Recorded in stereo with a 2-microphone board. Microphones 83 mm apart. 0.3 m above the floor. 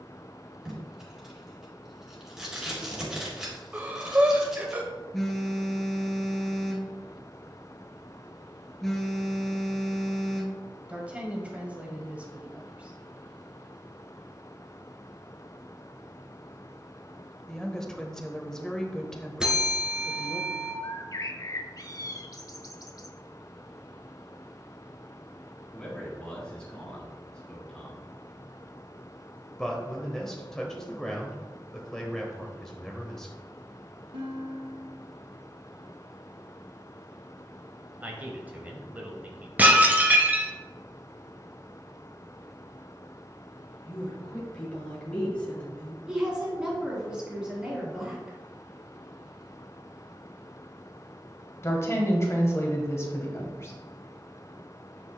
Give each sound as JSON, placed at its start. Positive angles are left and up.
{"t": 0.7, "sound": "tape being pulled", "side_deg": -5, "distance_m": 3.0}
{"t": 3.7, "sound": "breathing", "side_deg": -20, "distance_m": 1.1}
{"t": 5.1, "sound": "a phone buzzing", "side_deg": 5, "distance_m": 1.3}
{"t": 10.9, "sound": "a woman speaking", "side_deg": -15, "distance_m": 1.4}
{"t": 17.5, "sound": "a woman speaking", "side_deg": 5, "distance_m": 0.9}
{"t": 19.4, "sound": "a bell", "side_deg": -10, "distance_m": 1.5}
{"t": 20.8, "sound": "a bird", "side_deg": 45, "distance_m": 0.7}
{"t": 25.7, "sound": "a man speaking", "side_deg": 10, "distance_m": 3.5}
{"t": 29.6, "sound": "a man speaking", "side_deg": 5, "distance_m": 1.0}
{"t": 34.1, "sound": "a guitar", "side_deg": -80, "distance_m": 3.0}
{"t": 38.0, "sound": "a man speaking", "side_deg": -20, "distance_m": 1.1}
{"t": 39.6, "sound": "dishes clattering", "side_deg": -20, "distance_m": 0.8}
{"t": 43.9, "sound": "a woman speaking", "side_deg": 15, "distance_m": 1.6}
{"t": 46.1, "sound": "a woman speaking", "side_deg": -10, "distance_m": 3.0}
{"t": 51.6, "sound": "a woman speaking", "side_deg": 35, "distance_m": 1.5}